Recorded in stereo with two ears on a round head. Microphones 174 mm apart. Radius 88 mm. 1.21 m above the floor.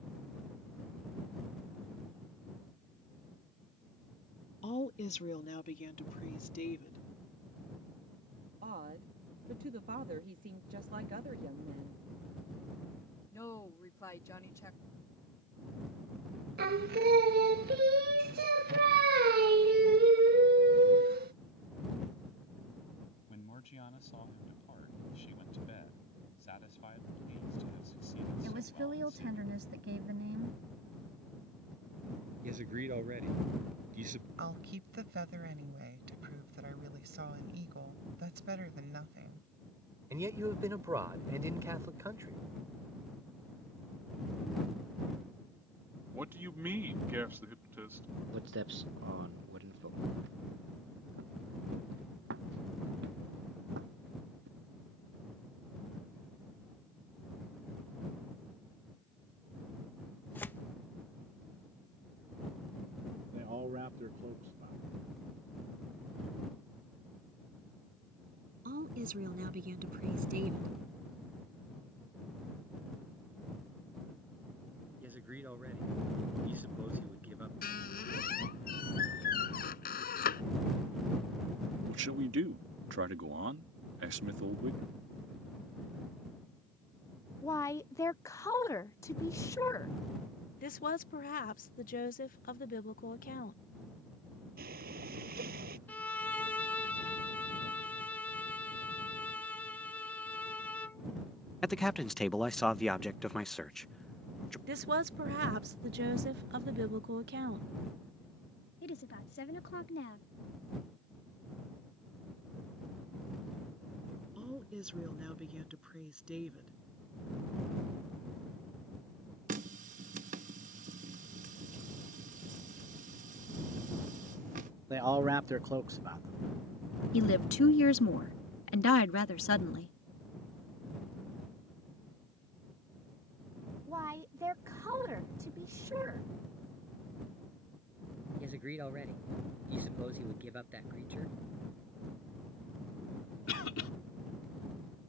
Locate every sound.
4.6 s a woman speaking: 35° left (ahead or behind); by 7.0 s 50° left (ahead or behind)
8.6 s a woman speaking: 45° right (ahead or behind)
13.3 s a woman speaking: 15° left (ahead or behind)
16.6 s singing: 55° right (ahead or behind)
23.3 s a man speaking: 35° left (ahead or behind)
28.4 s a woman speaking: 65° right (ahead or behind)
32.4 s a man speaking: 45° right (ahead or behind)
34.4 s a woman speaking: 60° right (ahead or behind)
40.1 s a man speaking: 15° right (ahead or behind)
46.1 s a man speaking: 10° right (ahead or behind)
48.3 s footsteps: 70° right (ahead or behind); by 54.5 s 60° right (ahead or behind)
60.4 s tearing paper: 10° left (ahead or behind)
63.3 s a man speaking: 35° right (ahead or behind)
68.7 s a woman speaking: 45° right (ahead or behind)
75.0 s a man speaking: 10° right (ahead or behind)
77.6 s a squeak: 50° left (ahead or behind)
81.9 s a man speaking: 65° right (ahead or behind)
87.4 s a woman speaking: 15° left (ahead or behind)
90.6 s a woman speaking: 45° left (ahead or behind)
94.6 s breathing: 55° right (ahead or behind)
95.9 s a violin: 10° left (ahead or behind)
101.6 s a man speaking: centre (ahead or behind)
104.7 s a woman speaking: 55° right (ahead or behind)
108.8 s a woman speaking: 55° left (ahead or behind)
114.4 s a woman speaking: 5° right (ahead or behind)
119.5 s a running tap: 40° right (ahead or behind)
124.9 s a man speaking: 15° right (ahead or behind)
127.1 s a woman speaking: 70° left (ahead or behind)
133.9 s a woman speaking: 15° right (ahead or behind)
138.4 s a man speaking: 10° right (ahead or behind)
143.5 s a cough: 75° left (ahead or behind)